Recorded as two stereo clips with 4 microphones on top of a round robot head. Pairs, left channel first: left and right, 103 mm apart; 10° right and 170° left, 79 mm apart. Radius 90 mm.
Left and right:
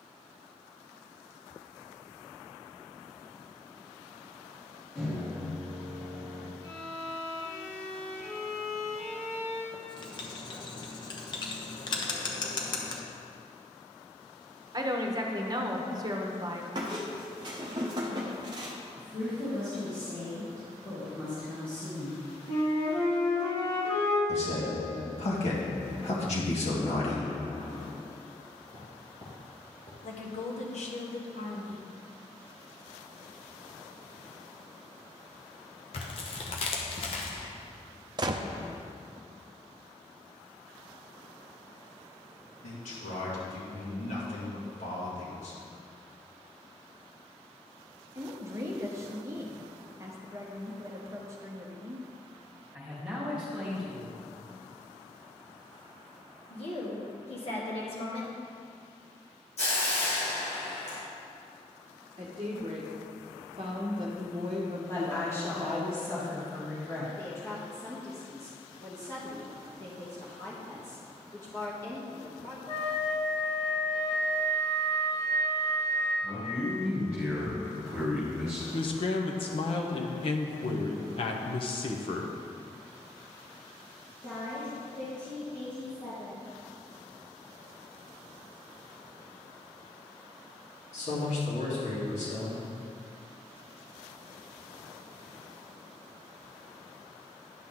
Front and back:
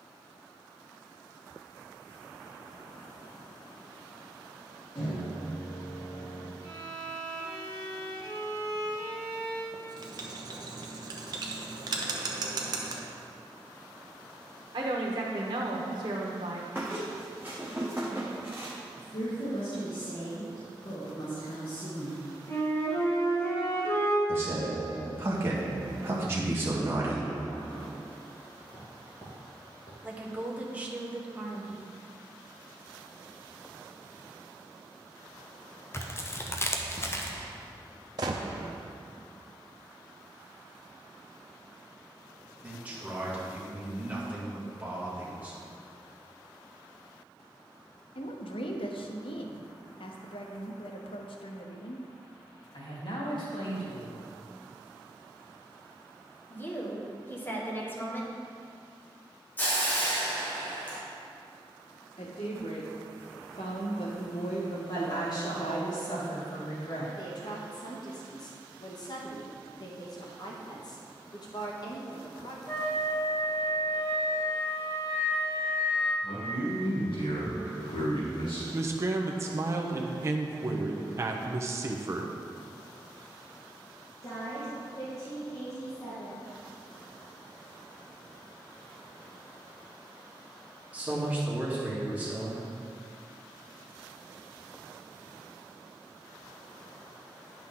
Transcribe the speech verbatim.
I don't exactly know, Zero replied. If there was to be saved, hope must come soon. I said, Pocket, how could you be so naughty? Like a golden shielded army. They try to give me nothing but bar things. What breed does she need? Asked the brother who had approached during the meeting. I have now explained to you. You, he said the next moment. At daybreak, found that the boy would and I shall always suffer from regret. They had traveled some distance, when suddenly they faced a high fence, which barred anything from progress. How do you mean, dear? Queried Miss. Miss Graham had smiled in inquiry at Miss Seyfert. Died fifteen eighty-seven. So much the worse for you, Priscilla.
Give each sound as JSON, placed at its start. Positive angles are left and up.
{"t": 5.0, "sound": "a microwave", "azimuth_deg": 5, "distance_m": 3.0}
{"t": 6.6, "sound": "a violin", "azimuth_deg": 20, "distance_m": 2.5}
{"t": 9.7, "sound": "writing", "azimuth_deg": 135, "distance_m": 1.0}
{"t": 14.7, "sound": "a woman speaking", "azimuth_deg": -145, "distance_m": 1.0}
{"t": 16.8, "sound": "a squeak", "azimuth_deg": -120, "distance_m": 0.7}
{"t": 18.9, "sound": "a woman speaking", "azimuth_deg": 15, "distance_m": 2.5}
{"t": 22.5, "sound": "a flute", "azimuth_deg": 45, "distance_m": 2.5}
{"t": 24.3, "sound": "a man speaking", "azimuth_deg": 110, "distance_m": 1.6}
{"t": 28.7, "sound": "footsteps", "azimuth_deg": 50, "distance_m": 2.5}
{"t": 30.0, "sound": "a woman speaking", "azimuth_deg": 95, "distance_m": 1.3}
{"t": 35.9, "sound": "tearing paper", "azimuth_deg": 45, "distance_m": 0.8}
{"t": 38.2, "sound": "a gunshot", "azimuth_deg": -140, "distance_m": 0.5}
{"t": 42.6, "sound": "a man speaking", "azimuth_deg": 95, "distance_m": 2.5}
{"t": 48.1, "sound": "a woman speaking", "azimuth_deg": -25, "distance_m": 0.8}
{"t": 52.7, "sound": "a man speaking", "azimuth_deg": -10, "distance_m": 3.0}
{"t": 56.5, "sound": "a woman speaking", "azimuth_deg": 55, "distance_m": 1.8}
{"t": 59.6, "sound": "a hiss", "azimuth_deg": 55, "distance_m": 2.5}
{"t": 62.2, "sound": "a woman speaking", "azimuth_deg": -40, "distance_m": 1.0}
{"t": 64.9, "sound": "a woman speaking", "azimuth_deg": 20, "distance_m": 3.0}
{"t": 67.2, "sound": "a woman speaking", "azimuth_deg": 20, "distance_m": 1.5}
{"t": 72.7, "sound": "a flute", "azimuth_deg": 45, "distance_m": 1.5}
{"t": 76.2, "sound": "a man speaking", "azimuth_deg": -15, "distance_m": 2.5}
{"t": 78.7, "sound": "a man speaking", "azimuth_deg": 120, "distance_m": 0.7}
{"t": 84.2, "sound": "a woman speaking", "azimuth_deg": 35, "distance_m": 1.6}
{"t": 90.9, "sound": "a man speaking", "azimuth_deg": 100, "distance_m": 3.0}